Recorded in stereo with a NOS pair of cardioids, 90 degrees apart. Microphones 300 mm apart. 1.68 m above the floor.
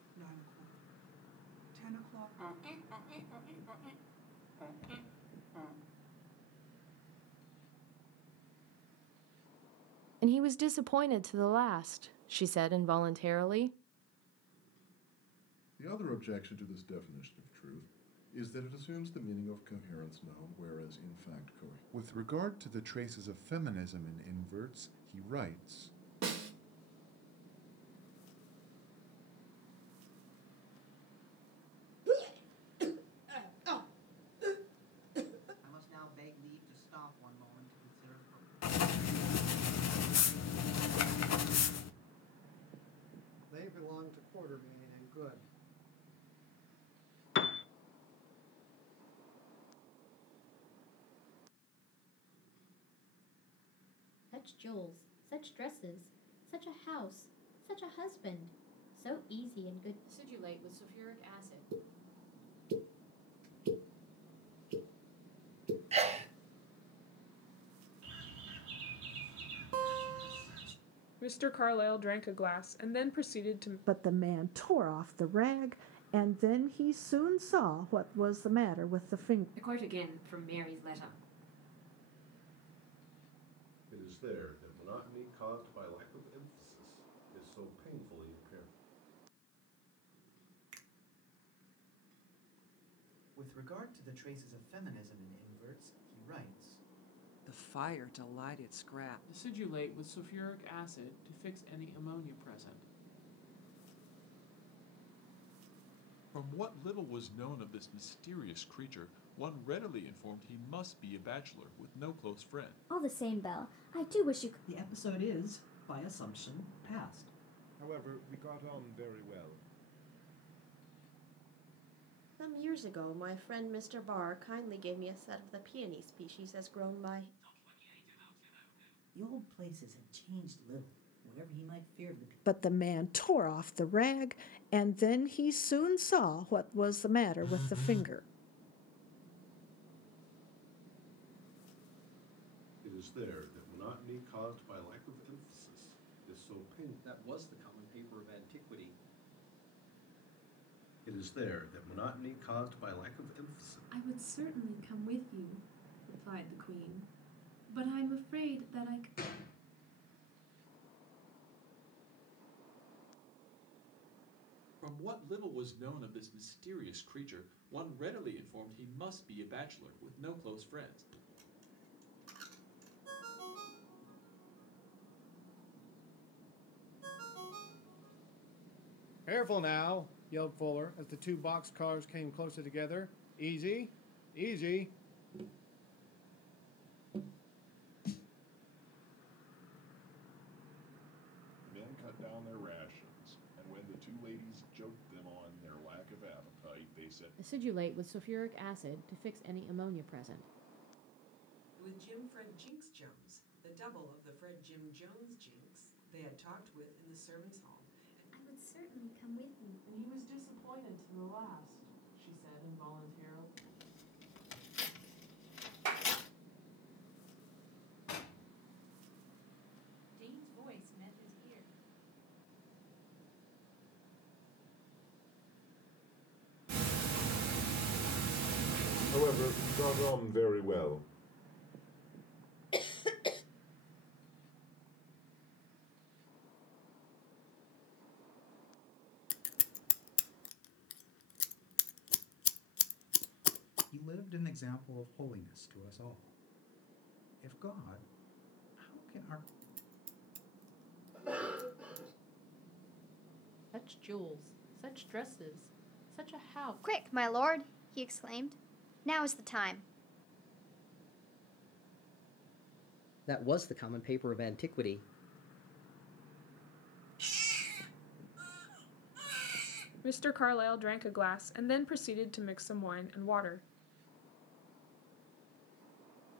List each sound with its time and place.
0.1 s a woman speaking: 65° right, 3.5 m
2.4 s a squeak: 5° right, 2.5 m
4.8 s a cupboard door: 35° left, 1.8 m
10.2 s a woman speaking: 55° right, 0.5 m
15.8 s a man speaking: 35° left, 2 m
21.9 s a man speaking: 40° right, 1.1 m
26.2 s a snare drum: 65° right, 3 m
32.1 s a shout: 35° right, 2.5 m
35.6 s a man speaking: 65° right, 5 m
38.6 s writing: 60° left, 1.1 m
43.5 s a man speaking: 60° right, 2 m
47.4 s a piano: 40° left, 0.5 m
54.3 s a woman speaking: 35° left, 2 m
60.0 s a woman speaking: 55° right, 3.5 m
61.7 s a pop: 60° right, 2.5 m
65.9 s a sneeze: 20° right, 0.9 m
68.0 s a bird: 65° right, 4 m
69.7 s a guitar: 65° right, 1.5 m
71.2 s a woman speaking: 30° left, 1.1 m
73.9 s a woman speaking: 50° right, 0.5 m
79.6 s a woman speaking: 60° right, 2.5 m
83.9 s a man speaking: 60° right, 3.5 m
90.7 s a finger snap: 50° right, 1.9 m
93.4 s a man speaking: 70° right, 4.5 m
97.5 s a woman speaking: 50° left, 0.8 m
99.3 s a woman speaking: 65° left, 1.9 m
106.3 s a man speaking: 70° left, 1.1 m
112.9 s a woman speaking: 15° left, 0.9 m
114.7 s a man speaking: 50° left, 2 m
117.8 s a man speaking: 35° right, 1.4 m
122.4 s a woman speaking: 50° right, 1.5 m
127.4 s whispering: 70° right, 5.5 m
129.2 s a man speaking: 65° right, 3 m
132.5 s a woman speaking: 30° left, 0.5 m
137.4 s a phone buzzing: 20° left, 1.3 m
142.8 s a man speaking: 70° right, 4 m
147.0 s a man speaking: 55° right, 3 m
151.1 s a man speaking: 50° left, 3 m
153.9 s a woman speaking: 60° right, 4 m
159.2 s a gunshot: 30° left, 1.8 m
164.8 s a man speaking: 45° right, 3 m
171.1 s a dropped coin: 60° right, 4 m
173.1 s a ringtone: 65° right, 4.5 m
179.3 s a man speaking: 30° left, 0.9 m
185.3 s tapping: 20° right, 0.9 m
188.1 s a snare drum: 30° left, 0.6 m
191.7 s a man speaking: 20° right, 2 m
197.4 s a woman speaking: 40° right, 0.6 m
201.8 s a woman speaking: 70° right, 5.5 m
208.3 s a woman speaking: 40° left, 3.5 m
209.9 s a woman speaking: 65° right, 5 m
213.6 s tearing paper: 40° left, 2.5 m
215.8 s a clap: 70° right, 4.5 m
218.1 s knocking: 65° left, 2.5 m
220.2 s a woman speaking: 65° right, 5 m
226.7 s ticking: 70° right, 3 m
229.1 s a man speaking: 15° left, 2.5 m
232.7 s a cough: 15° left, 1.2 m
239.3 s scissors: 45° left, 0.6 m
243.9 s a man speaking: 50° left, 1.8 m
249.5 s scissors: 60° right, 1.2 m
251.1 s a cough: 5° right, 2 m
253.7 s a woman speaking: straight ahead, 1.8 m
256.8 s a woman speaking: straight ahead, 0.7 m
263.3 s a man speaking: 30° left, 0.6 m
267.2 s a baby crying: 65° right, 5 m
270.0 s a woman speaking: 50° left, 0.9 m